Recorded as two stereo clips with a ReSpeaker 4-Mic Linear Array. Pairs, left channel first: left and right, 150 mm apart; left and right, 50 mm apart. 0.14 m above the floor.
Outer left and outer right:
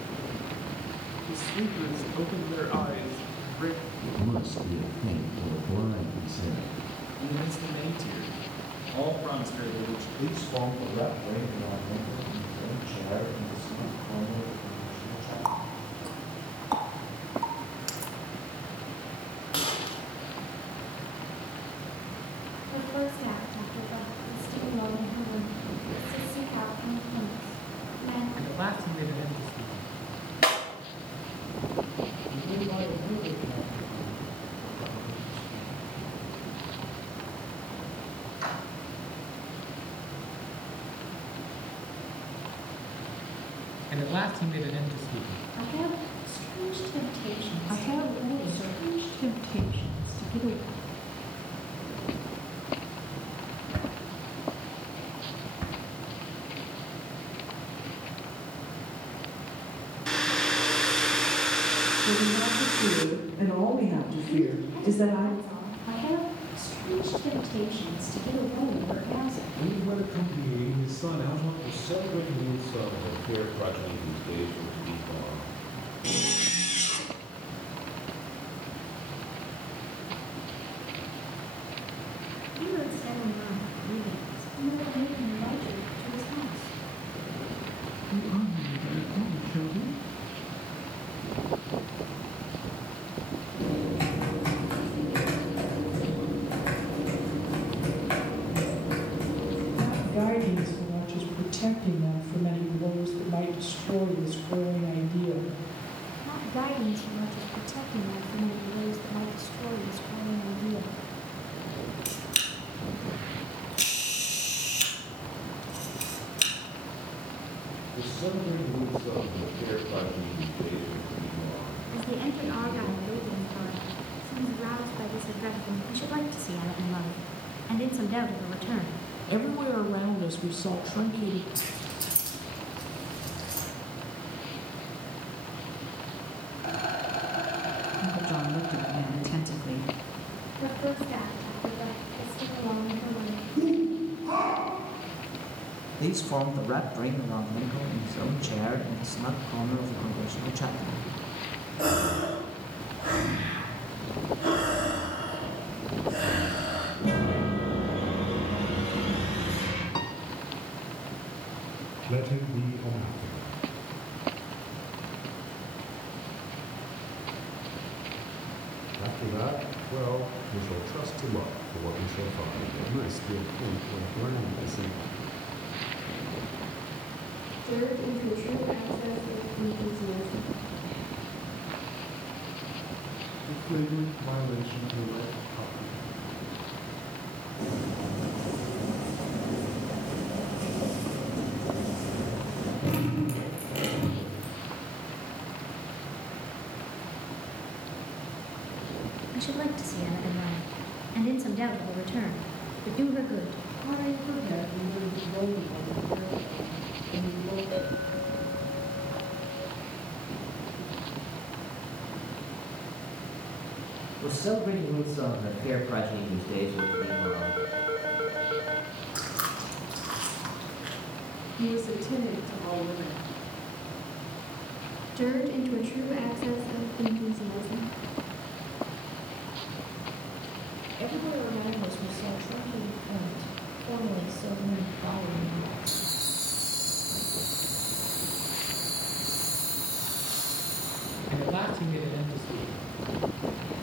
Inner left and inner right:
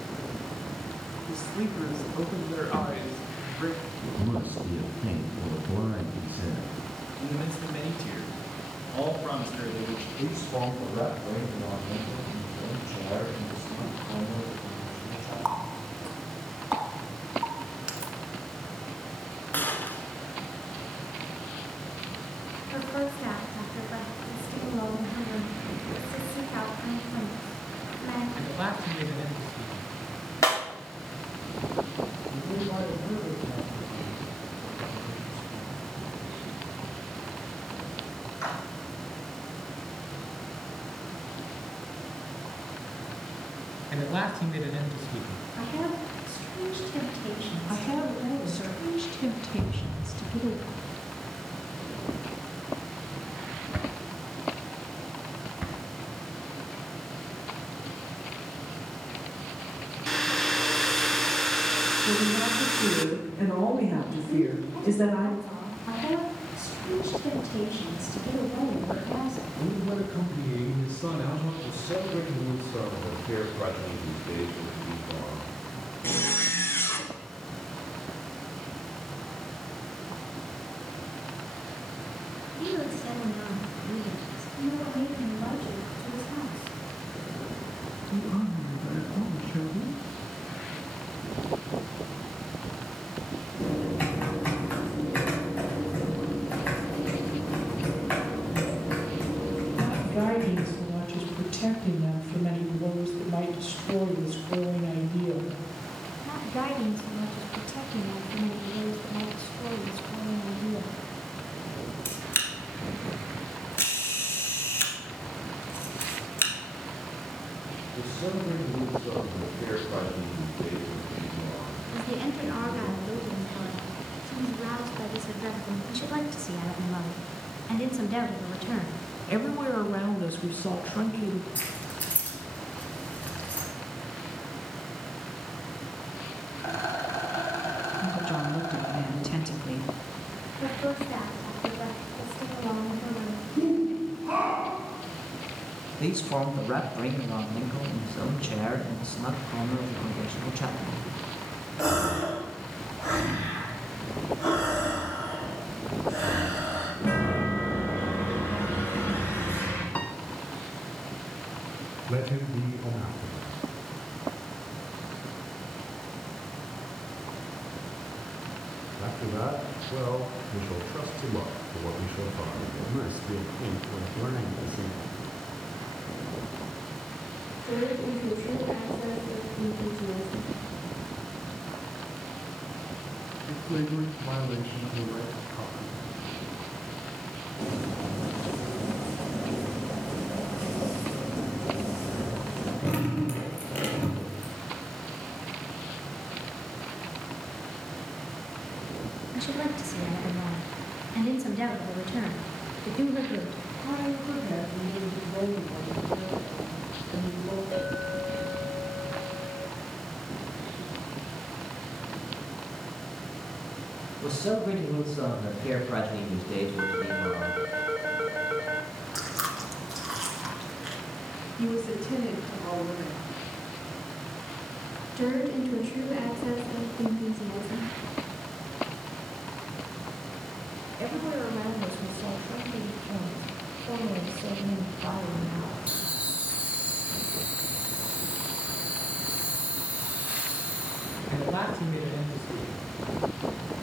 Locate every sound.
1.3 s a woman speaking: 15° left (ahead or behind), 1.5 m
2.7 s a thud: 65° left (ahead or behind), 5 m
4.0 s a man speaking: 30° right (ahead or behind), 1.6 m
7.2 s a man speaking: 20° left (ahead or behind), 1.8 m
10.2 s a man speaking: 65° left (ahead or behind), 3 m
15.4 s a running tap: 20° right (ahead or behind), 1.1 m
19.5 s a gunshot: 40° left (ahead or behind), 0.7 m
22.7 s a woman speaking: 40° left (ahead or behind), 2.0 m
28.4 s a man speaking: 15° right (ahead or behind), 1.6 m
30.4 s breaking glass: 85° left, 4 m
32.3 s a man speaking: 45° left (ahead or behind), 2.5 m
38.4 s a clap: 75° left (ahead or behind), 5 m
43.9 s a man speaking: 5° right (ahead or behind), 1.6 m
45.6 s a woman speaking: 30° left (ahead or behind), 2.5 m
47.7 s a woman speaking: 10° left (ahead or behind), 1.0 m
49.6 s an explosion: 30° right (ahead or behind), 0.7 m
53.7 s a drawer: 25° right (ahead or behind), 1.2 m
60.1 s a hair dryer: 5° left (ahead or behind), 0.5 m
62.0 s a woman speaking: 55° left (ahead or behind), 5.5 m
64.3 s a woman speaking: 60° left (ahead or behind), 4.5 m
65.9 s a woman speaking: 65° left (ahead or behind), 6 m
69.6 s a man speaking: 25° left (ahead or behind), 2 m
71.6 s a man speaking: 45° left (ahead or behind), 3 m
76.0 s a zipper: 50° left (ahead or behind), 0.9 m
82.6 s a woman speaking: 10° left (ahead or behind), 1.9 m
84.6 s a woman speaking: 40° left (ahead or behind), 2.5 m
88.1 s a man speaking: 20° left (ahead or behind), 1.1 m
93.6 s typing on a keyboard: 35° left (ahead or behind), 5 m
99.8 s a woman speaking: 30° left (ahead or behind), 3.5 m
106.2 s a woman speaking: 25° left (ahead or behind), 1.2 m
112.0 s a camera shutter: 50° left (ahead or behind), 1.6 m
117.9 s a man speaking: 35° left (ahead or behind), 2.5 m
121.9 s a woman speaking: 10° right (ahead or behind), 1.5 m
125.9 s a woman speaking: 15° left (ahead or behind), 1.1 m
129.3 s a woman speaking: 30° left (ahead or behind), 1.2 m
131.6 s keys jangling: 30° left (ahead or behind), 1.9 m
136.6 s a rattle: 70° left (ahead or behind), 1.3 m
138.0 s a woman speaking: 15° left (ahead or behind), 1.2 m
140.6 s a woman speaking: 65° left (ahead or behind), 2.5 m
143.6 s a shout: 25° right (ahead or behind), 1.4 m
146.0 s a man speaking: 20° left (ahead or behind), 1.1 m
151.8 s a gasp: 75° left (ahead or behind), 4 m
157.0 s a chime: 45° left (ahead or behind), 2 m
159.9 s a piano: 30° left (ahead or behind), 0.8 m
162.1 s a man speaking: 40° right (ahead or behind), 1.3 m
169.0 s a man speaking: 30° right (ahead or behind), 1.3 m
172.7 s a man speaking: 25° right (ahead or behind), 1.3 m
177.6 s a woman speaking: 70° left (ahead or behind), 4 m
183.5 s a man speaking: 30° left (ahead or behind), 1.6 m
187.6 s boiling: 50° left (ahead or behind), 5.5 m
192.8 s dripping: 40° left (ahead or behind), 3 m
199.3 s a woman speaking: centre (ahead or behind), 2 m
203.8 s a woman speaking: 15° right (ahead or behind), 2 m
207.7 s a clink: 60° left (ahead or behind), 5.5 m
214.2 s a man speaking: 15° left (ahead or behind), 1.7 m
216.8 s a phone ringing: 25° right (ahead or behind), 0.8 m
219.2 s chewing: 5° right (ahead or behind), 1.4 m
221.6 s a woman speaking: 20° left (ahead or behind), 1.6 m
225.2 s a woman speaking: centre (ahead or behind), 2.0 m
231.0 s a woman speaking: 45° right (ahead or behind), 1.7 m
235.9 s laughter: 25° right (ahead or behind), 1.7 m
241.3 s a man speaking: 60° left (ahead or behind), 2.5 m